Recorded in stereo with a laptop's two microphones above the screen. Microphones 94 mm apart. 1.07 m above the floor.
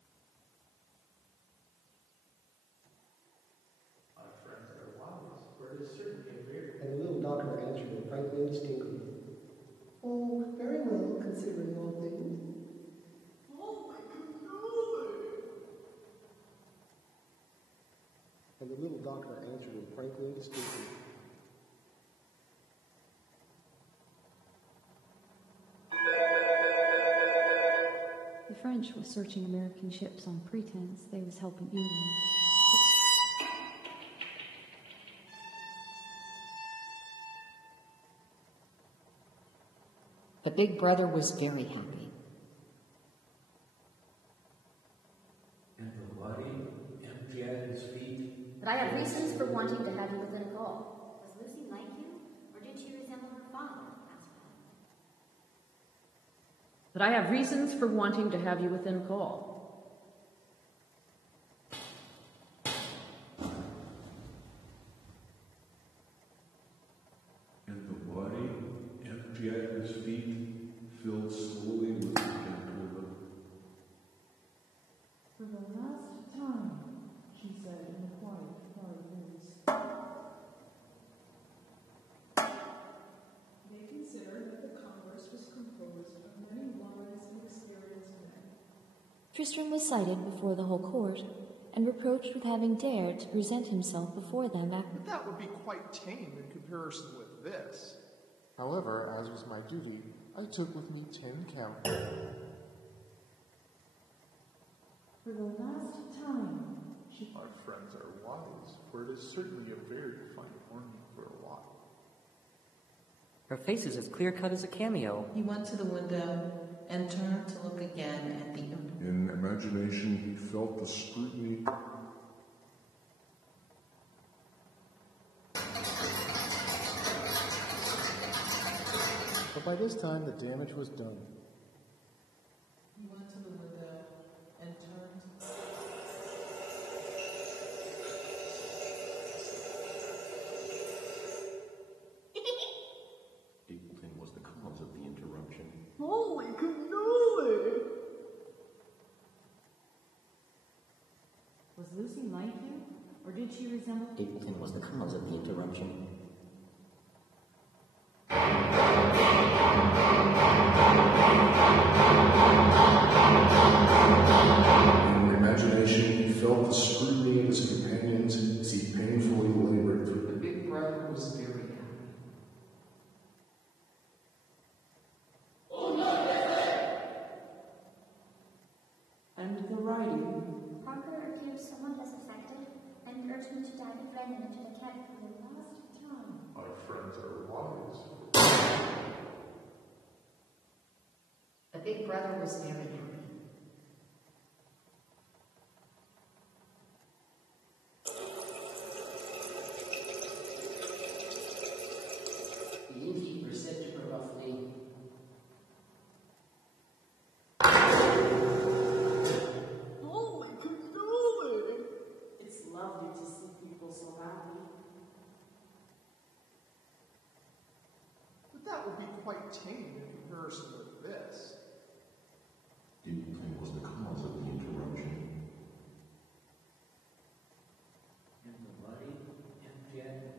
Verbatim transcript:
My friends are wise, for it is certainly a very... And the little doctor answered him frankly and distinctly, "Oh, very well, considering all things." And the little doctor answered him frankly and distinctly, The French was searching American ships on pretense they was helping England. The big brother was very happy. And the bloody, empty at his feet. But I have reasons for wanting to have you within a call. Does Lucy like you, or did she resemble her father? Asked Pat. But I have reasons for wanting to have you within a call. And the body, empty at his feet, filled slowly with the gentle river. For the last time, she said in a quiet, quiet voice. They considered that the Congress was composed of many wise and experienced men. Tristram was cited before the whole court and reproached with having dared to present himself before them after. But that would be quite tame in comparison with this. However, as was my duty, I took with me ten count. For the last time, she... My friends are wise, for it is certainly a very fine ornament for a watch. Her face is as clear-cut as a cameo. He went to the window and turned to look again at the... In imagination, he felt the scrutiny... But by this time, the damage was done. He went to the window and turned. Stapleton was the cause of the interruption. Holy cannoli! Was Lucy like you, or did she resemble... Stapleton was the cause of the interruption. In imagination, he felt the scrutiny of his companions as he painfully labored through. The big brother was very happy. And the writing. Parker accused someone as affected and urged me to dive with Brennan into the cat for the last time. Our friends are wise. The big brother was very happy. The innkeeper said to her roughly, "Holy cannoli! It's lovely to see people so happy." But that would be quite tame in comparison with this. Stapleton was the cause of the interruption. And the bloody, empty at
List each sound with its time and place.
4.2 s a man speaking: 75° right (ahead or behind), 3 m
6.8 s a man speaking: 5° left (ahead or behind), 4.5 m
13.5 s a woman speaking: 5° right (ahead or behind), 3.5 m
18.6 s a man speaking: 40° left (ahead or behind), 1.0 m
20.5 s a dropped coin: 25° right (ahead or behind), 5.5 m
25.9 s a phone ringing: 85° right, 4.5 m
28.5 s a woman speaking: 10° left (ahead or behind), 0.5 m
31.8 s a violin: 20° left (ahead or behind), 1.2 m
33.4 s a crack: 75° right (ahead or behind), 1.7 m
35.3 s a trumpet: 15° right (ahead or behind), 6 m
40.5 s a woman speaking: 85° left, 0.5 m
45.8 s a man speaking: 35° right (ahead or behind), 3 m
48.6 s a woman speaking: 35° right (ahead or behind), 1.0 m
51.2 s a woman speaking: 20° left (ahead or behind), 3 m
57.0 s a woman speaking: 15° left (ahead or behind), 0.6 m
61.7 s a rattle: 20° left (ahead or behind), 0.9 m
63.4 s a bird: 80° right, 1.7 m
67.7 s a man speaking: 5° right (ahead or behind), 1.4 m
72.0 s a splash: 35° right (ahead or behind), 0.9 m
75.4 s a woman speaking: 45° right (ahead or behind), 1.5 m
79.7 s a cupboard door: 30° left (ahead or behind), 0.6 m
83.6 s a woman speaking: 75° left (ahead or behind), 1.7 m
89.3 s a woman speaking: 70° right (ahead or behind), 0.5 m
94.9 s a woman speaking: 5° right (ahead or behind), 0.7 m
98.6 s a man speaking: 60° left (ahead or behind), 0.6 m
101.8 s a clunk: 20° left (ahead or behind), 0.9 m
105.2 s a woman speaking: 40° left (ahead or behind), 1.2 m
107.3 s a man speaking: 55° right (ahead or behind), 0.9 m
113.5 s a man speaking: 20° left (ahead or behind), 0.5 m
115.3 s a woman speaking: centre (ahead or behind), 1.2 m
119.0 s a man speaking: 35° left (ahead or behind), 0.5 m
121.7 s a thud: 40° right (ahead or behind), 0.7 m
125.5 s ticking: 40° left (ahead or behind), 1.2 m
129.6 s a man speaking: 50° left (ahead or behind), 0.6 m
133.0 s a woman speaking: 45° right (ahead or behind), 4.5 m
135.4 s a running tap: 30° right (ahead or behind), 4.5 m
142.3 s a giggle: 5° right (ahead or behind), 1.4 m
143.7 s a man speaking: 20° left (ahead or behind), 1.6 m
146.0 s a woman speaking: 20° left (ahead or behind), 0.8 m
151.8 s a woman speaking: 30° right (ahead or behind), 1.0 m
154.2 s a man speaking: 55° left (ahead or behind), 1.0 m
158.3 s hammering: 40° right (ahead or behind), 5 m
165.0 s a man speaking: 60° right (ahead or behind), 3.5 m
170.3 s a woman speaking: 15° right (ahead or behind), 2.5 m
175.7 s a shout: 60° left (ahead or behind), 2 m
179.4 s a woman speaking: 60° right (ahead or behind), 1.8 m
180.8 s a woman speaking: 40° right (ahead or behind), 2.5 m
185.1 s a woman speaking: 80° right, 2.5 m
186.6 s a man speaking: 55° right (ahead or behind), 2.5 m
188.3 s a gunshot: 55° left (ahead or behind), 1.3 m
191.7 s a woman speaking: 10° right (ahead or behind), 5 m
198.1 s a running tap: 85° right, 0.7 m
202.9 s a woman speaking: 45° right (ahead or behind), 3 m
207.6 s a drill: 50° right (ahead or behind), 2.5 m
210.0 s a woman speaking: 65° left (ahead or behind), 1.0 m
212.4 s a woman speaking: 45° left (ahead or behind), 2.5 m
218.5 s a woman speaking: 45° right (ahead or behind), 1.2 m
223.0 s a man speaking: 35° left (ahead or behind), 5 m
228.4 s a man speaking: 15° right (ahead or behind), 5.5 m